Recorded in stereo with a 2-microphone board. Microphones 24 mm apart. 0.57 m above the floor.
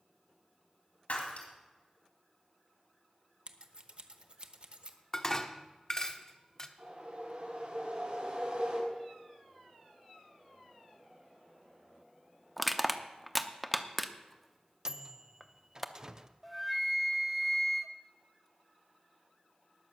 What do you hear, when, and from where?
1.1 s breaking glass: 80° left, 2.5 m
3.5 s scissors: 55° right (ahead or behind), 0.9 m
5.1 s dishes clattering: 25° left (ahead or behind), 0.8 m
6.8 s a whoosh: 75° right (ahead or behind), 7 m
12.6 s crushing: centre (ahead or behind), 0.7 m
14.8 s a microwave: 30° right (ahead or behind), 0.5 m
16.4 s a flute: 5° right (ahead or behind), 0.9 m